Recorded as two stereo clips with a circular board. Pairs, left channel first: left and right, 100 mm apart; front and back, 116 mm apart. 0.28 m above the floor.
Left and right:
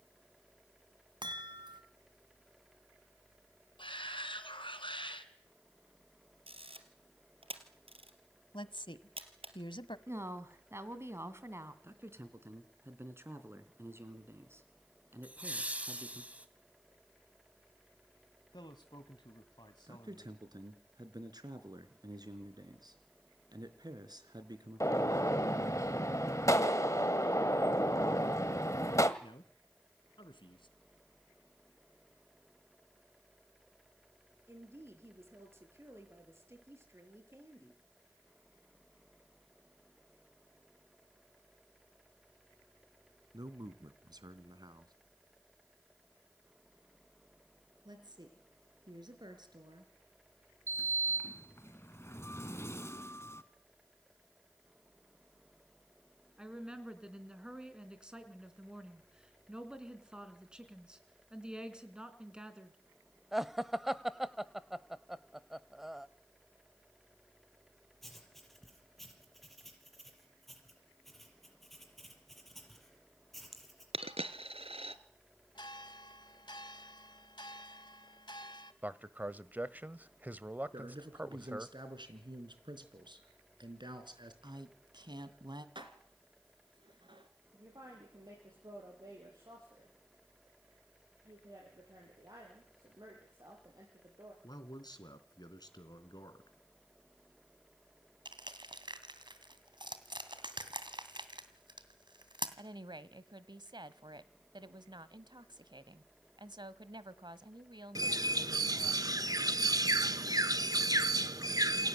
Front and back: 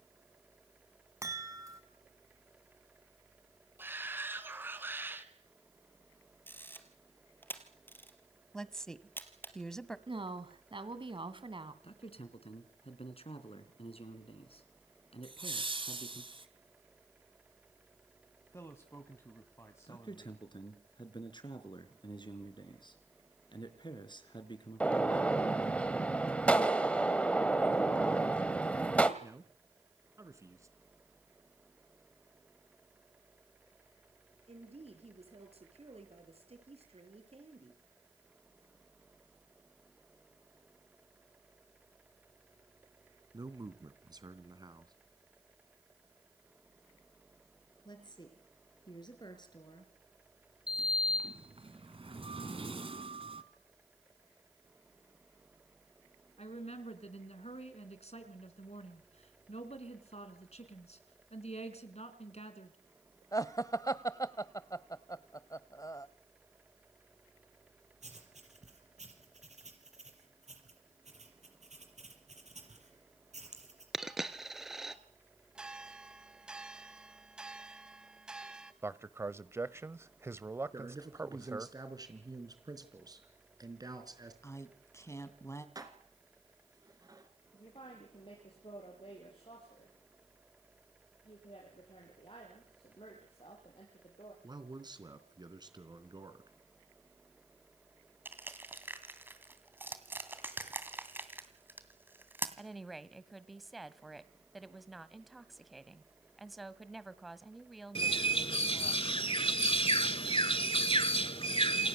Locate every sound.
1.2 s a chime: 120° right, 3 m
3.8 s a shout: 110° left, 3.5 m
6.5 s a camera shutter: 70° right, 2.5 m
8.5 s a woman speaking: 85° left, 1.5 m
10.1 s a woman speaking: 150° right, 2.5 m
11.8 s a man speaking: 25° right, 3.5 m
15.2 s laughter: 160° right, 1.9 m
18.5 s a man speaking: 60° left, 1.8 m
19.9 s a man speaking: 45° right, 3.5 m
24.8 s a gunshot: 70° left, 1.8 m
29.2 s a man speaking: 120° left, 3 m
34.5 s a woman speaking: 155° right, 6.5 m
43.3 s a man speaking: 130° right, 2 m
47.9 s a woman speaking: 50° right, 4.5 m
50.7 s a sliding door: 150° left, 1.8 m
56.4 s a woman speaking: 10° right, 3.5 m
63.3 s laughter: 5° right, 1.0 m
68.0 s writing: 175° left, 5.5 m
73.9 s a dropped coin: 95° right, 1.4 m
75.5 s a bell: 100° left, 1.7 m
78.8 s a man speaking: 145° right, 1.0 m
80.7 s a man speaking: 125° right, 4 m
84.4 s a woman speaking: 60° right, 2.5 m
85.8 s dishes clattering: 125° right, 2.5 m
87.5 s a woman speaking: 40° right, 8 m
94.4 s a man speaking: 130° left, 3 m
98.2 s crushing: 110° right, 2.5 m
102.6 s a woman speaking: 90° right, 1.4 m
108.0 s a bird: 40° right, 0.7 m